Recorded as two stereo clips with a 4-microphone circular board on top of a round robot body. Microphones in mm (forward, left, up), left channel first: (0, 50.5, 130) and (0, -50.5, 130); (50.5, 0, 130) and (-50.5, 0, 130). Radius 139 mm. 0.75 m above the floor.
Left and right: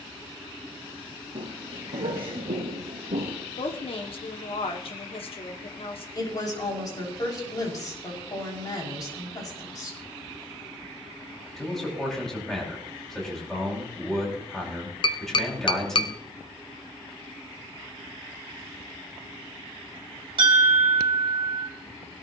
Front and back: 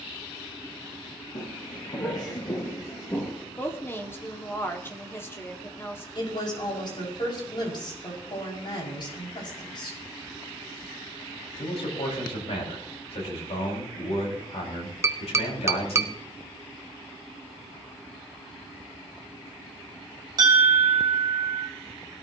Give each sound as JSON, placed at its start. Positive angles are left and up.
{"t": 1.3, "sound": "footsteps", "azimuth_deg": -45, "distance_m": 2.5}
{"t": 3.6, "sound": "a woman speaking", "azimuth_deg": 65, "distance_m": 1.9}
{"t": 6.2, "sound": "a woman speaking", "azimuth_deg": 40, "distance_m": 5.0}
{"t": 11.6, "sound": "a man speaking", "azimuth_deg": 5, "distance_m": 5.0}
{"t": 15.0, "sound": "tapping", "azimuth_deg": 120, "distance_m": 0.9}
{"t": 20.4, "sound": "a bell", "azimuth_deg": -130, "distance_m": 1.1}